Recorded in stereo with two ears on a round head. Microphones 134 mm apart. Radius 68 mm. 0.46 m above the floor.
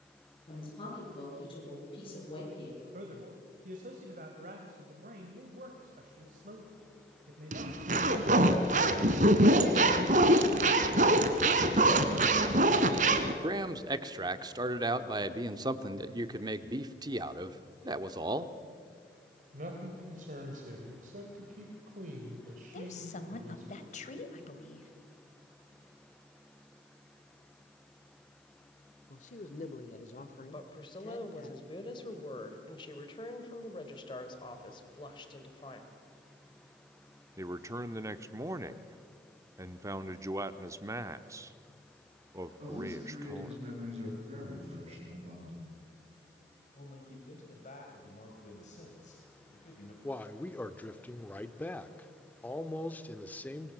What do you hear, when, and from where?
0.5 s a woman speaking: 40° left (ahead or behind), 9 m
2.9 s a man speaking: 60° right (ahead or behind), 2.5 m
7.5 s a zipper: 50° right (ahead or behind), 1.4 m
13.4 s a man speaking: 25° right (ahead or behind), 0.9 m
19.5 s a man speaking: 55° right (ahead or behind), 2.5 m
22.7 s a woman speaking: 55° left (ahead or behind), 2 m
29.1 s a man speaking: 50° left (ahead or behind), 1.3 m
30.5 s a woman speaking: 30° left (ahead or behind), 2.5 m
37.4 s a man speaking: 20° right (ahead or behind), 0.7 m
42.6 s a man speaking: 45° right (ahead or behind), 8.5 m
46.7 s a man speaking: 55° left (ahead or behind), 3 m
50.0 s a man speaking: 10° left (ahead or behind), 1.0 m